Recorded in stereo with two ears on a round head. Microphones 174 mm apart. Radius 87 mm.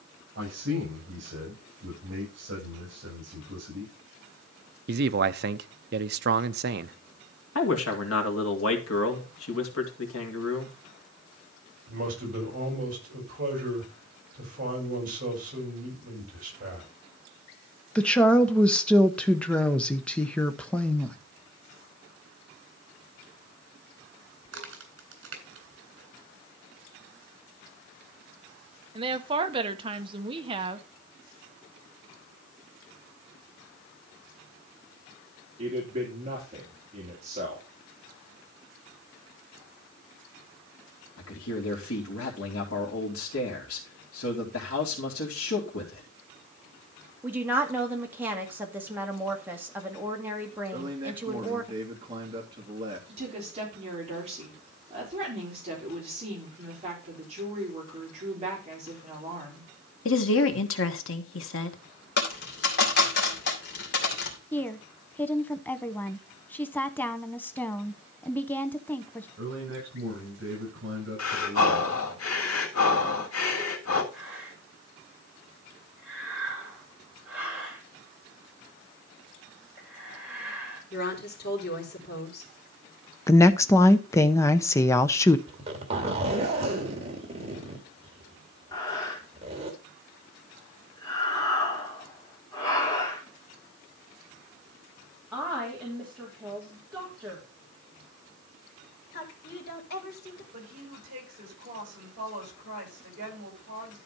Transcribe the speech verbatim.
"I seem," he said, with nape suddenness and simplicity. "He's evil, I think, yet he's strong and sane." "I wish I were not a little white girl," she whispered to the kangaroo. It must have been almost a pleasure to find oneself so neatly dispatched. The child was still too drowsy to hear plainly. And they have far better times than we have. It had been nothing in itself. I could hear their feet rattling up our old stairs, so that the house must have shook with it. We do not know the mechanics of this metamorphosis of an ordinary brain into an organ. David climbed up to the left. He took a step nearer Darcy. A threatening step, it would seem, from the fact that the jewelry worker drew back as if in alarm. "It is very interesting," he said. Here, hidden from everyone, she sat down on a stone and began to think what... Early next morning, David climbed up to the left. Your aunt has told you, I suppose. The next live thing I see, I'll shoot. I am Mister Hill's doctor. Huck, you don't ever seem to... But he who takes his cross and follows Christ again will pause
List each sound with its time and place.
0.3 s a man speaking: 65° right (ahead or behind), 7 m
4.9 s a man speaking: 55° right (ahead or behind), 0.6 m
7.5 s a man speaking: 80° left, 2 m
11.9 s a man speaking: 45° right (ahead or behind), 7.5 m
17.9 s a woman speaking: 5° left (ahead or behind), 1.0 m
24.4 s a crack: 65° right (ahead or behind), 3 m
28.9 s a woman speaking: 25° right (ahead or behind), 0.9 m
35.6 s a man speaking: 35° right (ahead or behind), 3 m
41.2 s a man speaking: 75° left (ahead or behind), 2.5 m
47.2 s a woman speaking: 10° right (ahead or behind), 2.0 m
50.7 s a man speaking: 25° right (ahead or behind), 2.5 m
53.1 s a woman speaking: 30° right (ahead or behind), 4 m
60.0 s a woman speaking: 75° left (ahead or behind), 1.5 m
62.2 s a dropped coin: 55° left (ahead or behind), 2.5 m
64.5 s a woman speaking: 10° left (ahead or behind), 0.9 m
69.4 s a man speaking: 60° right (ahead or behind), 6 m
71.2 s breathing: 80° left, 2.5 m
74.1 s breathing: 10° right (ahead or behind), 3.5 m
80.9 s a woman speaking: 50° left (ahead or behind), 3.5 m
83.3 s a woman speaking: 15° left (ahead or behind), 0.7 m
85.5 s a zipper: 30° right (ahead or behind), 2 m
88.7 s breathing: 20° left (ahead or behind), 3 m
95.3 s a woman speaking: 5° right (ahead or behind), 3 m
99.1 s a woman speaking: 55° left (ahead or behind), 3.5 m
100.5 s a woman speaking: 45° right (ahead or behind), 9 m